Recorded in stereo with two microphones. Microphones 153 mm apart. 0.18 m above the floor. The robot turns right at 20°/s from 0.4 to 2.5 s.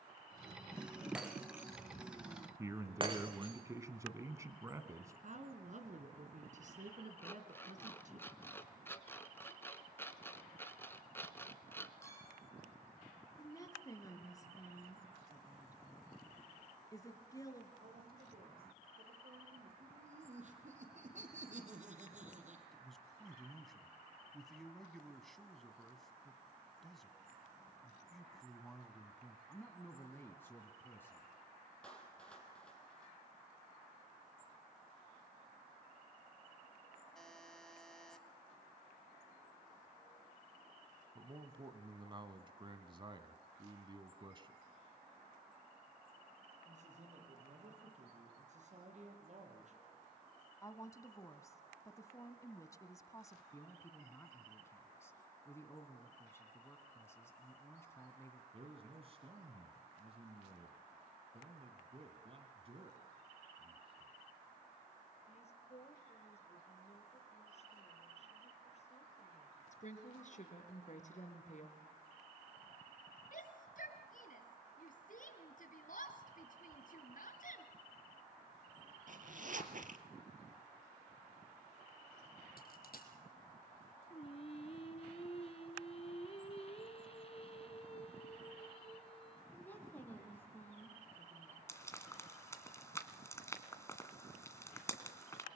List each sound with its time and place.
1.1 s breaking glass: 5° right (ahead or behind), 4 m; by 3.5 s 30° right (ahead or behind), 4 m
2.6 s a man speaking: 20° right (ahead or behind), 1.9 m
5.2 s a woman speaking: 55° right (ahead or behind), 2.5 m
7.2 s an alarm clock: 15° left (ahead or behind), 1.1 m
12.0 s a clink: 20° left (ahead or behind), 4.5 m
13.4 s a woman speaking: 25° left (ahead or behind), 3 m
17.8 s a woman speaking: 75° right (ahead or behind), 7.5 m
19.8 s laughter: 50° right (ahead or behind), 6 m
22.7 s a man speaking: centre (ahead or behind), 1.3 m
29.5 s a man speaking: 15° left (ahead or behind), 1.5 m
31.8 s a clap: 5° left (ahead or behind), 5.5 m
37.1 s a buzzer: 5° left (ahead or behind), 1.7 m
41.1 s a man speaking: 30° right (ahead or behind), 1.1 m
46.6 s a woman speaking: 50° right (ahead or behind), 6 m
50.6 s a woman speaking: 20° left (ahead or behind), 1.1 m
53.5 s a man speaking: 15° left (ahead or behind), 1.7 m
58.5 s a man speaking: 40° right (ahead or behind), 2.0 m
65.3 s a woman speaking: 45° left (ahead or behind), 4 m
69.7 s a woman speaking: 55° left (ahead or behind), 3.5 m
73.3 s a shout: 60° left (ahead or behind), 3 m
79.1 s a zipper: 60° right (ahead or behind), 2 m
82.6 s a dropped coin: 75° left (ahead or behind), 3.5 m
84.1 s singing: 40° left (ahead or behind), 1.4 m
89.5 s a woman speaking: 10° left (ahead or behind), 7 m
91.7 s frying: 20° left (ahead or behind), 1.9 m